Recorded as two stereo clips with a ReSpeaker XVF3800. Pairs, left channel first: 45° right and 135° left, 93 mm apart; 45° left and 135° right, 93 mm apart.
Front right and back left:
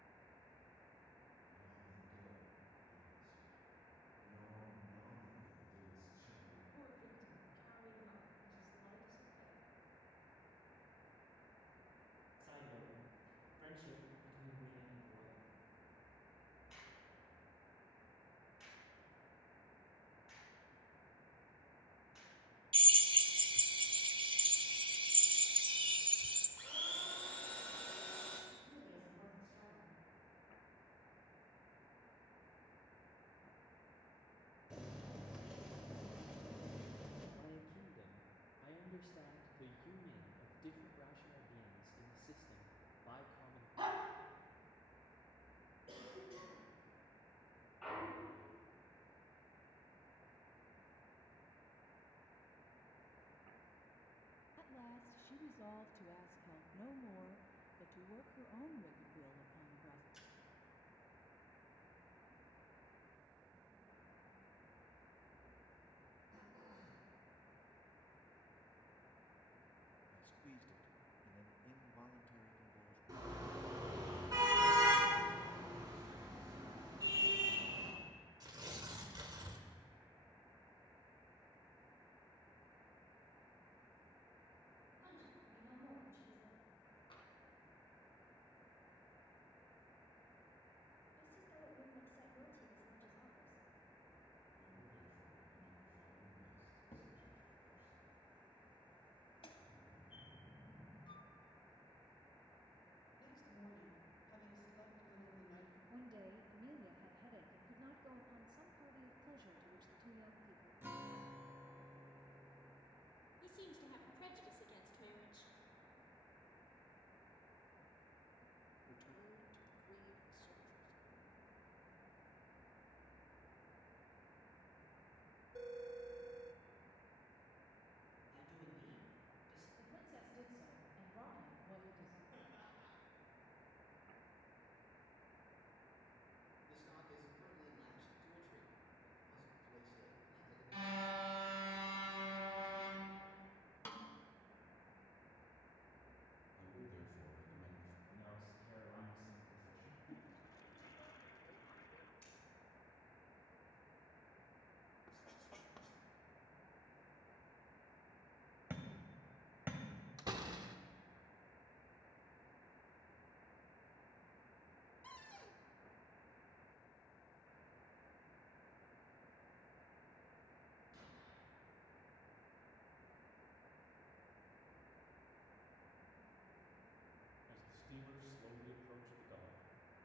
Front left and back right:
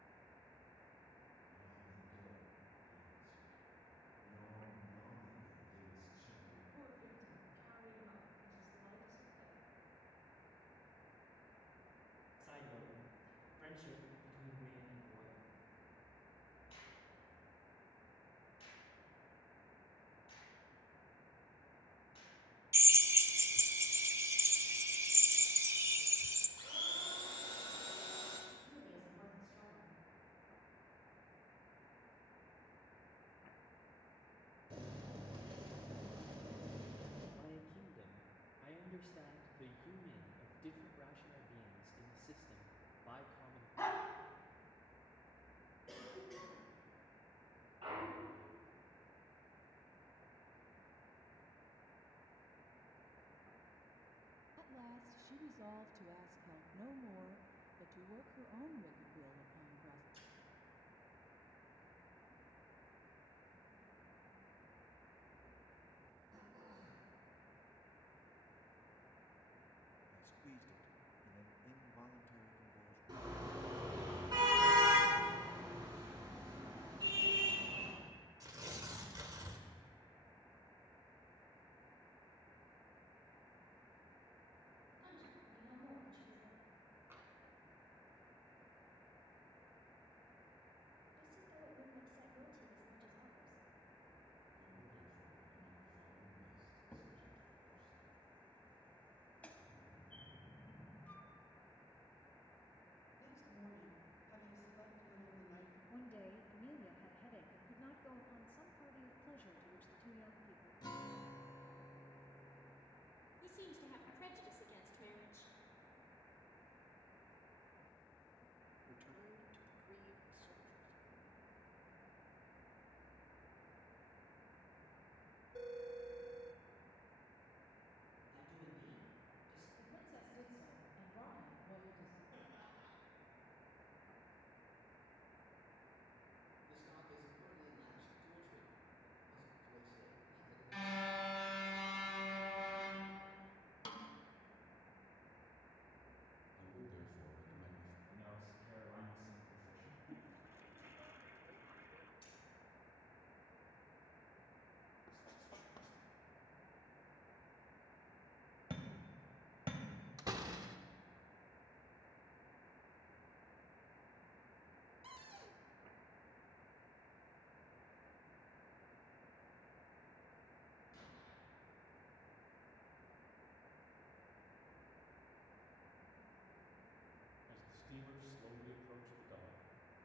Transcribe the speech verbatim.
Side note, friendship between Rain and Gordon. Really isn't worth the struggle. By a kingdom, I understand the union of different rational beings in a system by common goal. At last she resolved to ask help no more, but to work her own wicked will upon Grasshopper. I squeezed it in an involuntary Hunter, you know more, Chief. Just as though it wouldn't upset your team as much as ours. It would if there were enough violins to suggest worse. Next morning, having slept little the night before. One day, Amelia had a headache and could not go upon some party of pleasure to which the two young people. He seems to have a prejudice against marriage. Returned to free associates. I do indeed. This The princess did so, and brought him what he desired. The stock is currently matched to a tree. Must deploy safe ahead of I would therefore recommend the North Carolina Central Station. As the steamer slowly approached the dock,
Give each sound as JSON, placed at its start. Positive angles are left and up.
{"t": 1.5, "sound": "a man speaking", "azimuth_deg": 115, "distance_m": 6.0}
{"t": 6.7, "sound": "a woman speaking", "azimuth_deg": -85, "distance_m": 7.5}
{"t": 12.4, "sound": "a man speaking", "azimuth_deg": 145, "distance_m": 5.5}
{"t": 16.7, "sound": "a crack", "azimuth_deg": 50, "distance_m": 6.5}
{"t": 22.7, "sound": "a drill", "azimuth_deg": 165, "distance_m": 0.7}
{"t": 26.6, "sound": "a blender", "azimuth_deg": 25, "distance_m": 2.5}
{"t": 28.5, "sound": "a woman speaking", "azimuth_deg": 135, "distance_m": 7.5}
{"t": 34.7, "sound": "boiling", "azimuth_deg": -145, "distance_m": 3.0}
{"t": 37.4, "sound": "a man speaking", "azimuth_deg": -25, "distance_m": 0.8}
{"t": 43.8, "sound": "a dog barking", "azimuth_deg": 105, "distance_m": 2.0}
{"t": 45.9, "sound": "a cough", "azimuth_deg": 130, "distance_m": 8.5}
{"t": 47.8, "sound": "a clunk", "azimuth_deg": -135, "distance_m": 5.0}
{"t": 54.6, "sound": "a woman speaking", "azimuth_deg": -100, "distance_m": 0.7}
{"t": 60.1, "sound": "a splash", "azimuth_deg": -140, "distance_m": 2.5}
{"t": 66.3, "sound": "throat clearing", "azimuth_deg": -175, "distance_m": 7.5}
{"t": 70.1, "sound": "a man speaking", "azimuth_deg": 10, "distance_m": 0.9}
{"t": 73.1, "sound": "a car horn", "azimuth_deg": -175, "distance_m": 4.5}
{"t": 78.4, "sound": "tearing paper", "azimuth_deg": 175, "distance_m": 1.4}
{"t": 84.9, "sound": "a woman speaking", "azimuth_deg": -165, "distance_m": 7.0}
{"t": 87.1, "sound": "tapping", "azimuth_deg": -70, "distance_m": 2.5}
{"t": 91.2, "sound": "a woman speaking", "azimuth_deg": -110, "distance_m": 3.5}
{"t": 94.6, "sound": "a man speaking", "azimuth_deg": -155, "distance_m": 7.5}
{"t": 96.9, "sound": "a crack", "azimuth_deg": -30, "distance_m": 1.5}
{"t": 99.6, "sound": "a whoosh", "azimuth_deg": 25, "distance_m": 5.0}
{"t": 101.1, "sound": "a flute", "azimuth_deg": -25, "distance_m": 0.8}
{"t": 103.2, "sound": "a woman speaking", "azimuth_deg": -10, "distance_m": 4.0}
{"t": 105.9, "sound": "a woman speaking", "azimuth_deg": 110, "distance_m": 0.9}
{"t": 110.8, "sound": "a guitar", "azimuth_deg": 75, "distance_m": 1.4}
{"t": 113.4, "sound": "a woman speaking", "azimuth_deg": -15, "distance_m": 1.8}
{"t": 118.9, "sound": "a man speaking", "azimuth_deg": -65, "distance_m": 1.3}
{"t": 125.5, "sound": "a phone ringing", "azimuth_deg": -175, "distance_m": 0.8}
{"t": 128.3, "sound": "a man speaking", "azimuth_deg": -135, "distance_m": 6.5}
{"t": 129.8, "sound": "a woman speaking", "azimuth_deg": 55, "distance_m": 2.5}
{"t": 132.3, "sound": "laughter", "azimuth_deg": -165, "distance_m": 2.5}
{"t": 136.7, "sound": "a man speaking", "azimuth_deg": -130, "distance_m": 7.5}
{"t": 140.7, "sound": "a car horn", "azimuth_deg": 130, "distance_m": 6.0}
{"t": 143.8, "sound": "a snare drum", "azimuth_deg": 20, "distance_m": 1.6}
{"t": 146.6, "sound": "a man speaking", "azimuth_deg": 15, "distance_m": 3.5}
{"t": 148.1, "sound": "a man speaking", "azimuth_deg": -75, "distance_m": 4.0}
{"t": 150.1, "sound": "a toilet flushing", "azimuth_deg": -80, "distance_m": 0.7}
{"t": 152.2, "sound": "scissors", "azimuth_deg": 30, "distance_m": 7.0}
{"t": 155.1, "sound": "writing", "azimuth_deg": 40, "distance_m": 2.0}
{"t": 158.7, "sound": "hammering", "azimuth_deg": -160, "distance_m": 1.9}
{"t": 160.2, "sound": "a door slam", "azimuth_deg": 180, "distance_m": 0.9}
{"t": 165.0, "sound": "a cupboard door", "azimuth_deg": -120, "distance_m": 0.7}
{"t": 170.9, "sound": "an explosion", "azimuth_deg": 95, "distance_m": 8.0}
{"t": 177.5, "sound": "a man speaking", "azimuth_deg": 180, "distance_m": 2.5}